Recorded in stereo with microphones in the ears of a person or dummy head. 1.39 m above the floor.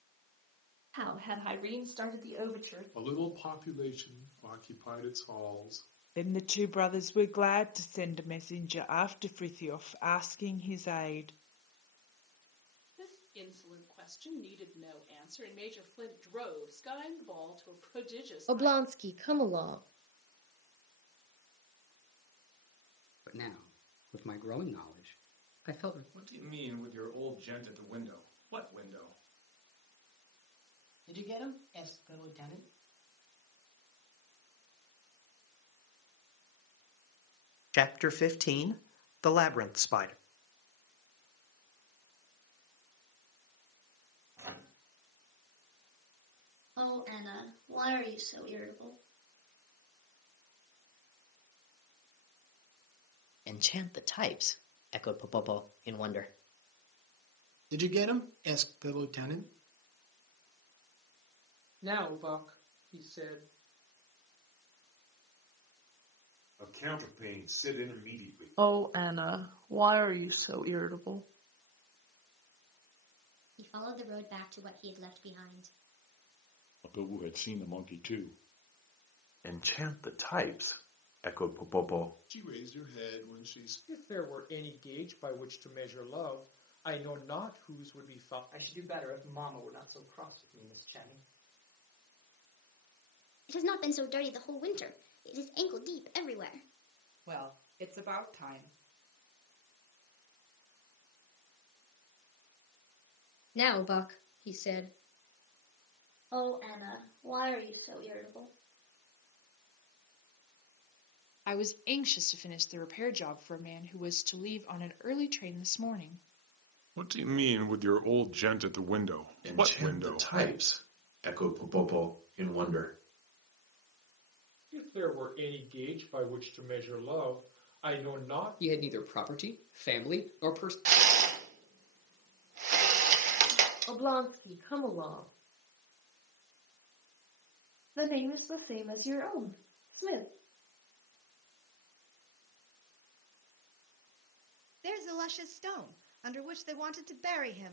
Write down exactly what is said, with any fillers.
How had Irene started the overture? A little population occupied its halls. Then the two brothers were glad to send a messenger after Frithiof, asking his aid. This insolent question needed no answer, and Major Flint drove, skying the ball to a prodigious... Oblonsky, come along. But now, with my growing knowledge, I felt... What do you mean with your old gent at the window? What window? Did you get him? Asked the lieutenant. Chapter fifteen, The Labyrinth Spider. Oh, Anna, why are you so irritable? Enchant the types, echoed Popopo in wonder. Did you get him? Asked the lieutenant. Now, Buck, he said. Of counterpane, sit in immediately. Oh, Anna, why are you so irritable? He followed the road back to what he had left behind. Akobu had seen the monkey too. Enchant the types, echoed Popopo. She raised her head when she... If there were any gauge by which to measure love, I know not whose would be found. I should do better if Mama were not so cross with me, Miss Channing. It has not been so dirty the whole winter. It is ankle deep everywhere. Well, it's about time. Now, Buck, he said. Oh, Anna, why are you so irritable? I was anxious to finish the repair job for a man who was to leave on an early train this morning. What do you mean with your old gent at the window? Enchant what window? The types, echoed Popopo in wonder. If there were any gauge by which to measure love, I know not. He had neither property, family, nor person. Oblonsky, come along. The name is the same as your own, Smith. There's a luscious stone, under which they wanted to bury him.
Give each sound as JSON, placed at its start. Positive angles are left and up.
{"t": 0.9, "sound": "a woman speaking", "side_deg": -65, "distance_m": 0.8}
{"t": 2.9, "sound": "a man speaking", "side_deg": 85, "distance_m": 1.5}
{"t": 6.2, "sound": "a woman speaking", "side_deg": 40, "distance_m": 0.5}
{"t": 13.0, "sound": "a woman speaking", "side_deg": 0, "distance_m": 3.0}
{"t": 18.5, "sound": "a woman speaking", "side_deg": -35, "distance_m": 0.5}
{"t": 23.3, "sound": "a man speaking", "side_deg": 65, "distance_m": 1.0}
{"t": 26.1, "sound": "a man speaking", "side_deg": -75, "distance_m": 2.0}
{"t": 31.1, "sound": "a man speaking", "side_deg": 5, "distance_m": 2.5}
{"t": 37.7, "sound": "a man speaking", "side_deg": 60, "distance_m": 0.7}
{"t": 44.4, "sound": "a microwave", "side_deg": -15, "distance_m": 1.2}
{"t": 46.8, "sound": "a woman speaking", "side_deg": -70, "distance_m": 2.5}
{"t": 53.5, "sound": "a man speaking", "side_deg": 45, "distance_m": 0.7}
{"t": 57.7, "sound": "a man speaking", "side_deg": -70, "distance_m": 0.8}
{"t": 61.8, "sound": "a woman speaking", "side_deg": -25, "distance_m": 1.5}
{"t": 66.6, "sound": "a man speaking", "side_deg": -20, "distance_m": 3.5}
{"t": 68.6, "sound": "a woman speaking", "side_deg": -25, "distance_m": 0.6}
{"t": 73.6, "sound": "a woman speaking", "side_deg": -70, "distance_m": 1.1}
{"t": 76.8, "sound": "a man speaking", "side_deg": 40, "distance_m": 0.9}
{"t": 79.4, "sound": "a man speaking", "side_deg": 10, "distance_m": 0.9}
{"t": 82.3, "sound": "a man speaking", "side_deg": 85, "distance_m": 1.4}
{"t": 83.9, "sound": "a woman speaking", "side_deg": 20, "distance_m": 1.3}
{"t": 88.5, "sound": "a man speaking", "side_deg": -15, "distance_m": 3.0}
{"t": 93.5, "sound": "a woman speaking", "side_deg": 50, "distance_m": 1.0}
{"t": 97.3, "sound": "a woman speaking", "side_deg": -50, "distance_m": 1.4}
{"t": 103.5, "sound": "a woman speaking", "side_deg": 65, "distance_m": 1.1}
{"t": 106.3, "sound": "a woman speaking", "side_deg": -10, "distance_m": 3.5}
{"t": 111.5, "sound": "a woman speaking", "side_deg": 45, "distance_m": 0.8}
{"t": 117.0, "sound": "a man speaking", "side_deg": -85, "distance_m": 0.6}
{"t": 119.4, "sound": "a man speaking", "side_deg": -70, "distance_m": 2.0}
{"t": 124.7, "sound": "a woman speaking", "side_deg": -35, "distance_m": 3.0}
{"t": 128.6, "sound": "a man speaking", "side_deg": 40, "distance_m": 0.9}
{"t": 130.8, "sound": "a rattle", "side_deg": -45, "distance_m": 1.3}
{"t": 133.9, "sound": "a woman speaking", "side_deg": 10, "distance_m": 2.0}
{"t": 138.0, "sound": "a woman speaking", "side_deg": -10, "distance_m": 2.0}
{"t": 144.8, "sound": "a woman speaking", "side_deg": -40, "distance_m": 0.6}